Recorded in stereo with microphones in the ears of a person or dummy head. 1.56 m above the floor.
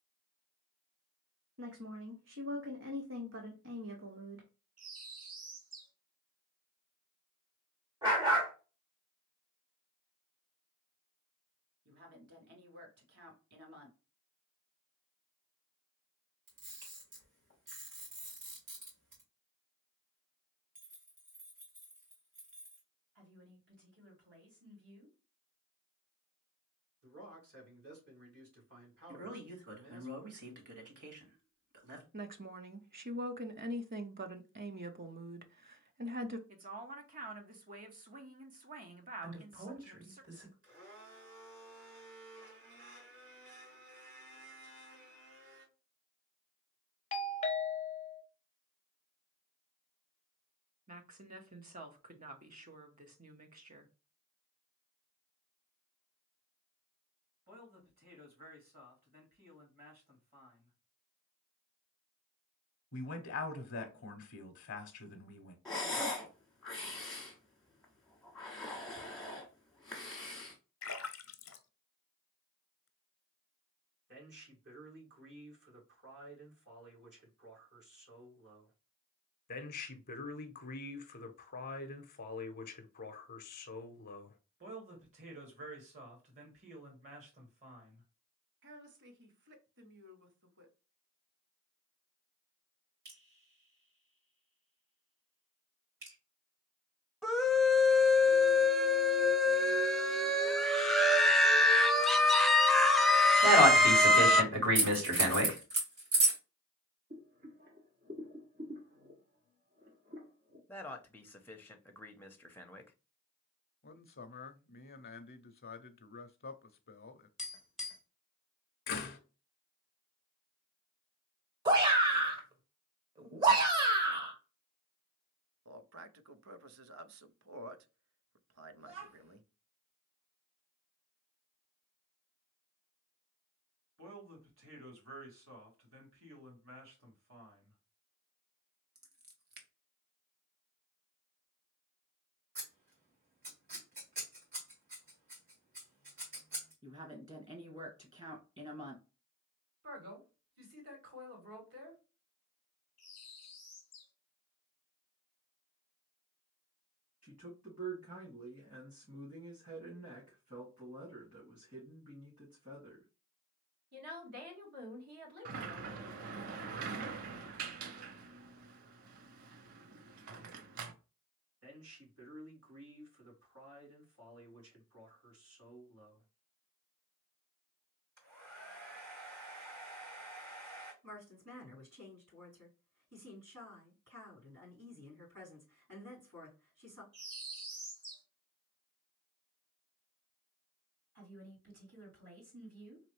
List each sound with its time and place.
1.6 s a woman speaking: 65° right (ahead or behind), 0.6 m
4.8 s a bird: 55° right (ahead or behind), 2 m
8.0 s a dog barking: 20° right (ahead or behind), 1.2 m
11.8 s a woman speaking: 70° right (ahead or behind), 1.7 m
16.5 s a camera shutter: 65° right (ahead or behind), 2.5 m
20.8 s keys jangling: 50° right (ahead or behind), 1.2 m
23.1 s a woman speaking: 60° right (ahead or behind), 2 m
27.0 s a man speaking: 55° right (ahead or behind), 2.5 m
29.1 s a man speaking: 60° right (ahead or behind), 1.5 m
32.1 s a woman speaking: 45° right (ahead or behind), 0.6 m
36.5 s a woman speaking: 45° right (ahead or behind), 0.9 m
39.2 s a woman speaking: 50° right (ahead or behind), 2 m
40.6 s a blender: 65° right (ahead or behind), 3 m
47.1 s a doorbell: 25° left (ahead or behind), 0.6 m
50.9 s a woman speaking: 40° right (ahead or behind), 0.8 m
57.5 s a man speaking: 40° right (ahead or behind), 2.5 m
62.9 s a man speaking: 60° left (ahead or behind), 0.6 m
65.7 s breathing: 5° left (ahead or behind), 1.2 m
70.8 s a splash: 75° left (ahead or behind), 0.6 m
74.1 s a man speaking: 55° right (ahead or behind), 2.5 m
79.5 s a man speaking: 45° left (ahead or behind), 0.6 m
84.6 s a man speaking: 45° right (ahead or behind), 1.9 m
88.6 s a woman speaking: 65° right (ahead or behind), 1.0 m
93.0 s dripping: 75° right (ahead or behind), 3 m
97.2 s a scream: centre (ahead or behind), 0.8 m
103.4 s a man speaking: 75° right (ahead or behind), 2 m
104.8 s keys jangling: 60° right (ahead or behind), 3 m
107.1 s boiling: 40° right (ahead or behind), 1.4 m
110.7 s a man speaking: 10° left (ahead or behind), 0.7 m
113.8 s a man speaking: 45° left (ahead or behind), 0.5 m
117.4 s tapping: centre (ahead or behind), 0.9 m
118.9 s a door slam: 55° left (ahead or behind), 0.6 m
121.7 s a shout: 30° right (ahead or behind), 1.0 m
125.7 s a man speaking: 85° right, 0.5 m
128.8 s a child speaking: 40° right (ahead or behind), 1.9 m
134.0 s a man speaking: 75° right (ahead or behind), 1.6 m
138.9 s scissors: 65° right (ahead or behind), 1.0 m
142.6 s scissors: 55° right (ahead or behind), 2 m
146.8 s a woman speaking: 25° right (ahead or behind), 1.8 m
149.8 s a man speaking: 60° right (ahead or behind), 2 m
153.0 s a bird: 30° left (ahead or behind), 0.7 m
157.2 s a man speaking: 35° right (ahead or behind), 2.5 m
163.9 s a woman speaking: 65° right (ahead or behind), 1.7 m
165.4 s a sliding door: 55° right (ahead or behind), 0.5 m
171.6 s a man speaking: 85° right, 2 m
178.2 s a hair dryer: 70° right (ahead or behind), 3.5 m
181.0 s a woman speaking: 80° right, 3.5 m
187.1 s a bird: 65° right (ahead or behind), 2.5 m
191.2 s a woman speaking: 75° right (ahead or behind), 3.5 m